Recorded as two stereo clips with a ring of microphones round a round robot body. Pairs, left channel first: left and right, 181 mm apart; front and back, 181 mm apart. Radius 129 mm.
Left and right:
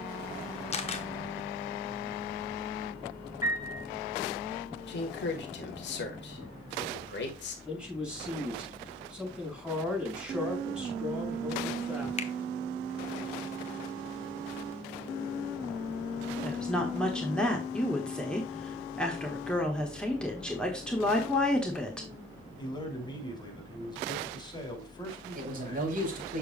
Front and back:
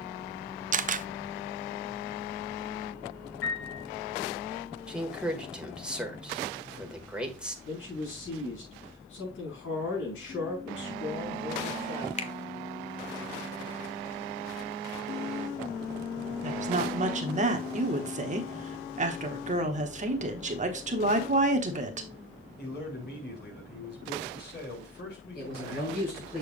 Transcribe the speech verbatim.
She encouraged him to search for the greats. Then she was seized. Something hard and sharp and strong and fat. There's not much in that, you would say. After a girl has fainted, she likes to lie quiet a bit. He learned immediately that he was able to sail the first week. It was of no use to plead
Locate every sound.
0.7 s a camera shutter: 145° left, 0.5 m
3.4 s a piano: 15° right, 5 m
4.9 s a man speaking: 95° left, 1.6 m
7.7 s a man speaking: 5° right, 5.5 m
12.2 s a finger snap: 45° left, 1.1 m
16.4 s a woman speaking: 175° left, 1.2 m
22.6 s a man speaking: 25° left, 3.5 m
25.4 s a man speaking: 50° right, 3.5 m